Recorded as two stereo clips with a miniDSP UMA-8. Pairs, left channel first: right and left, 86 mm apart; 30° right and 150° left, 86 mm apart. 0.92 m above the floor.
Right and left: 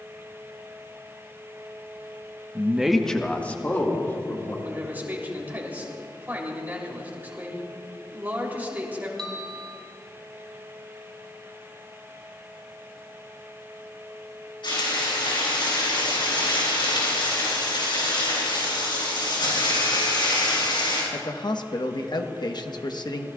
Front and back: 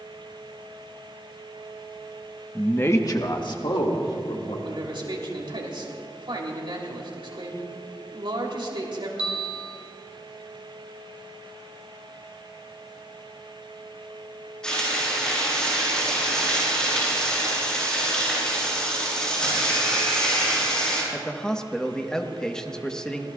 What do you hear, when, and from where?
2.5 s a man speaking: 55° left, 0.9 m; by 4.5 s 30° right, 3 m
4.7 s a man speaking: 160° left, 3 m
9.2 s a bell: 5° right, 1.8 m
14.6 s frying: 110° right, 6.5 m
21.1 s a man speaking: 110° right, 1.0 m